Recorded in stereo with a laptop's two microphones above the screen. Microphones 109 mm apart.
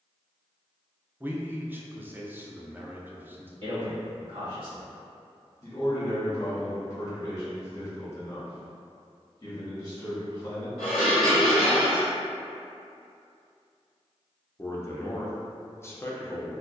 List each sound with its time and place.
1.2 s a man speaking: 15° right (ahead or behind), 0.6 m
3.6 s a man speaking: 50° right (ahead or behind), 1.8 m
5.6 s a man speaking: 30° left (ahead or behind), 1.4 m
10.8 s dishes clattering: centre (ahead or behind), 1.5 m
14.6 s a man speaking: 25° left (ahead or behind), 0.5 m